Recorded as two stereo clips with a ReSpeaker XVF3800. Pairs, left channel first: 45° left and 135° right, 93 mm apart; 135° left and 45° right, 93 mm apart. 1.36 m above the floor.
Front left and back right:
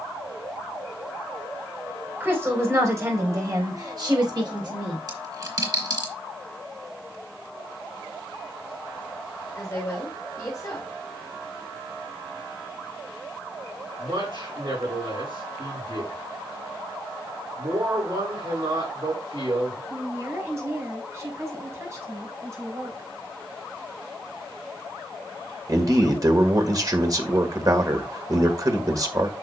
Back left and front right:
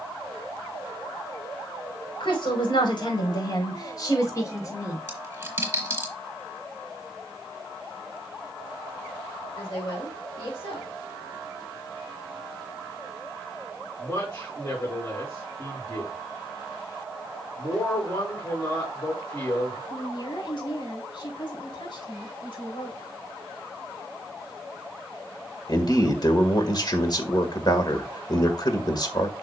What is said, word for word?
Crystal was not attending to him. She was speaking to me. As they will, be it so. Much, nevertheless, he did. More one cannot but feel. When nearer and nearer, she presently touched him, and he awoke. Indeed, there were more instruments at work about her than there could have been spark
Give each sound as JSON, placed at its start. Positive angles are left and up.
{"t": 2.2, "sound": "a woman speaking", "azimuth_deg": 160, "distance_m": 4.0}
{"t": 5.1, "sound": "a dropped coin", "azimuth_deg": -105, "distance_m": 2.0}
{"t": 9.6, "sound": "a woman speaking", "azimuth_deg": 100, "distance_m": 2.5}
{"t": 14.0, "sound": "a man speaking", "azimuth_deg": -170, "distance_m": 6.0}
{"t": 19.9, "sound": "a woman speaking", "azimuth_deg": 165, "distance_m": 4.5}
{"t": 25.7, "sound": "a man speaking", "azimuth_deg": 175, "distance_m": 1.7}